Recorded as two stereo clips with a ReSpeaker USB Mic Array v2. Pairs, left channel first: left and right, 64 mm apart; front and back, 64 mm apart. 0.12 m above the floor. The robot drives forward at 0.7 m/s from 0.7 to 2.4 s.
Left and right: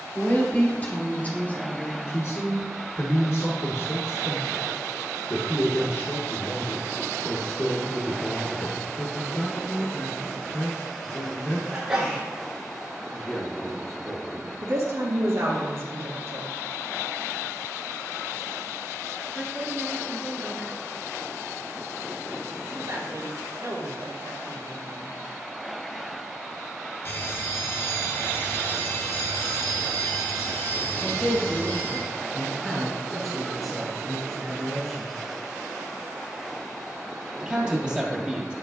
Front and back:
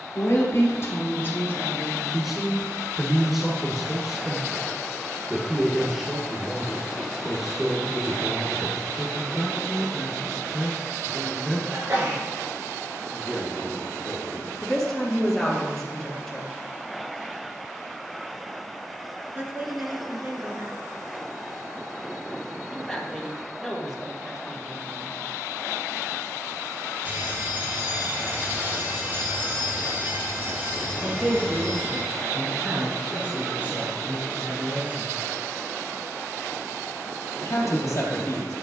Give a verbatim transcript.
Ici, mille neuf cent soixante, c'était comme ça. Il n'y a plus l'opération souvent de transport de dépenses. The first time he was out in his conductor. What was your name? Exactly. I always like that kind of thing. It appears to be different, and it can frustrate itself with its regulation. Accounting for separate heat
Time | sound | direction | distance
0.1 | a woman speaking | 30° left | 2.5 m
2.1 | a man speaking | 85° left | 1.7 m
8.9 | a man speaking | 90° left | 1.6 m
11.7 | a sneeze | 170° right | 1.9 m
13.1 | a man speaking | 175° left | 1.6 m
14.6 | a woman speaking | 85° right | 2.5 m
19.4 | a woman speaking | 160° right | 1.6 m
22.7 | a man speaking | 90° right | 3 m
27.1 | a bell | 135° left | 3.5 m
31.0 | a man speaking | 175° left | 1.5 m
37.4 | a man speaking | 15° right | 2.5 m